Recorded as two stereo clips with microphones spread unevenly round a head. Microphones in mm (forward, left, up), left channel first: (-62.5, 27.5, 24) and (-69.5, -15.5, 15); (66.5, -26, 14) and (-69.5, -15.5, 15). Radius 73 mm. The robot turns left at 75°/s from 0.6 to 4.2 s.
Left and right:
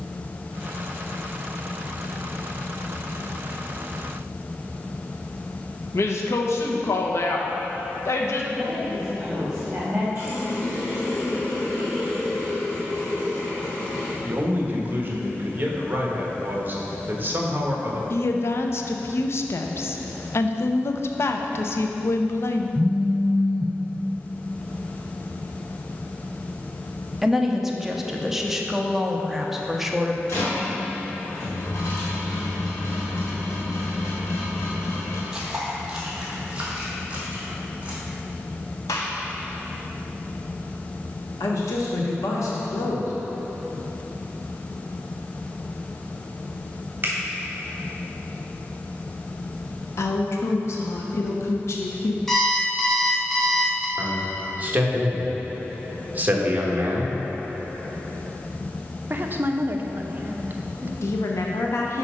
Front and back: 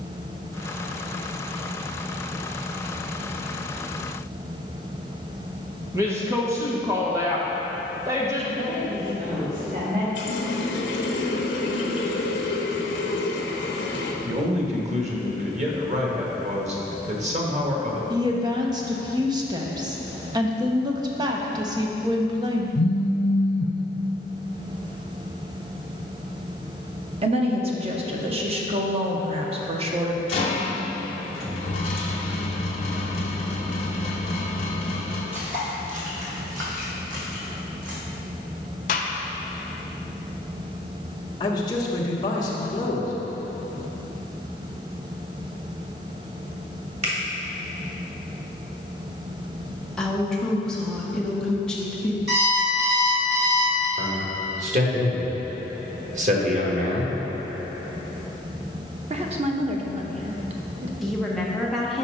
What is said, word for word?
Miz Kosu called out. They just The only conclusion we could yet arrive at was that somehow or other he advanced a few steps and then looked back to see Gwynplaine. And then he had suggested that she should go alone, perhaps, for a shorter time. I was just going to buy some clothes. Our trunks are in a Gucci. Step in, said the young man. Perhaps my mother can let me out. Do you remember about him?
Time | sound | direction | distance
5.9 | a woman speaking | 105° left | 1.0 m
8.5 | a woman speaking | straight behind | 2 m
10.2 | a running tap | 15° left | 0.8 m
14.2 | a man speaking | 145° right | 1.4 m
18.1 | a woman speaking | 115° left | 0.7 m
22.8 | a phone buzzing | 20° left | 1.4 m
27.2 | a woman speaking | 165° right | 0.8 m
30.3 | a rattle | 50° left | 1.2 m
35.3 | footsteps | straight behind | 1.6 m
38.9 | a gunshot | 35° left | 0.6 m
41.4 | a man speaking | 60° left | 1.1 m
47.0 | a finger snap | 145° right | 2.5 m
50.0 | a woman speaking | 80° left | 0.9 m
52.3 | an alarm clock | 165° left | 1.8 m
54.0 | a man speaking | 150° right | 1.4 m
59.1 | a woman speaking | 140° right | 0.8 m
61.0 | a woman speaking | 85° left | 0.9 m